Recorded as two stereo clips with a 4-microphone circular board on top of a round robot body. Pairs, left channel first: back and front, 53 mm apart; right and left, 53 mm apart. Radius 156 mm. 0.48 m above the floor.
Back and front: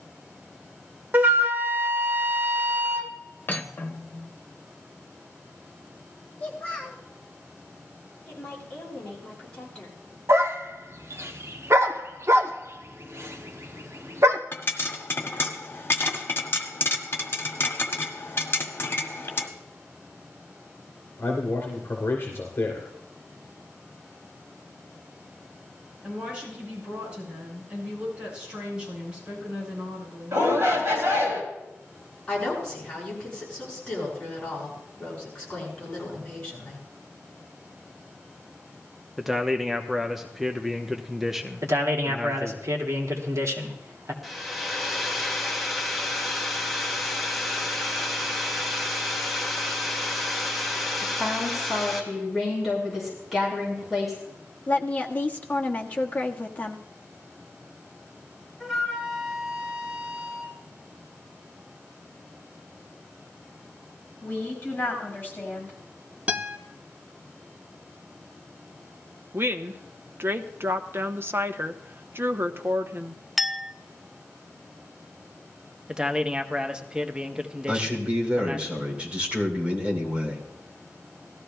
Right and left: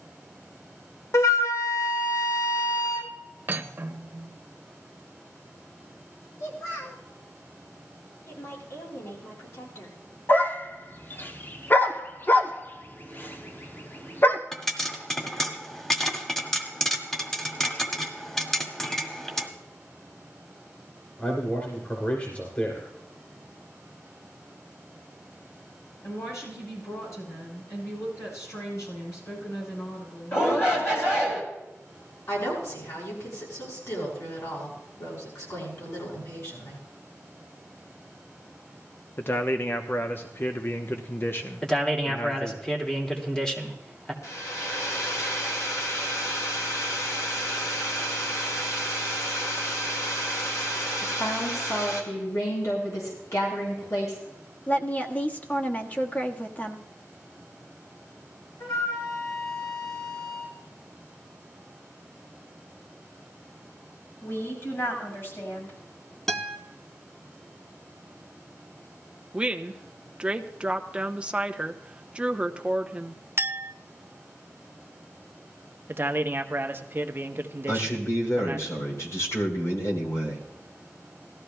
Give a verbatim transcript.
It might alienate my protector. I've been watching your preparations up there. And why should he be brought to them, and be looked at strangely and spoken of inaudibly? I don't see how you can sit so still through it all, Rose exclaimed a little impatiently. The dilating apparatus appeared to be in good condition. The dilating apparatus appeared to be in good condition. Profound solitude reigned over this gathering place. Let me at least ornament your grave with them. We do not understand. We? Drake dropped down beside her, drew her toward him. The dilating apparatus appeared to be in good condition. I should be very sorry to disturb you in any way.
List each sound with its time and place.
1.1 s a flute: 55° right, 0.7 m
3.5 s cutlery clinking: 135° left, 1.0 m
6.4 s a child speaking: 115° right, 2.5 m
8.3 s a woman speaking: 105° right, 6.5 m
10.3 s a dog barking: 35° right, 0.9 m
14.5 s a pop: 165° right, 1.7 m
21.2 s a man speaking: 145° right, 2.5 m
26.0 s a woman speaking: 70° right, 8 m
30.3 s a shout: 45° right, 6 m
32.3 s a woman speaking: 105° right, 7 m
39.2 s a man speaking: 80° right, 0.9 m
41.6 s a man speaking: 15° right, 2 m
44.2 s a hair dryer: 90° right, 2.0 m
51.0 s a woman speaking: 85° right, 4.5 m
54.7 s a woman speaking: 135° right, 1.4 m
58.6 s a flute: 95° right, 5.5 m
64.2 s a woman speaking: 125° right, 6 m
66.3 s a guitar: 15° right, 1.4 m
69.3 s a woman speaking: 25° left, 0.9 m
73.4 s a clink: 85° left, 0.7 m
75.9 s a man speaking: 70° left, 1.1 m
77.7 s a man speaking: 70° right, 3.5 m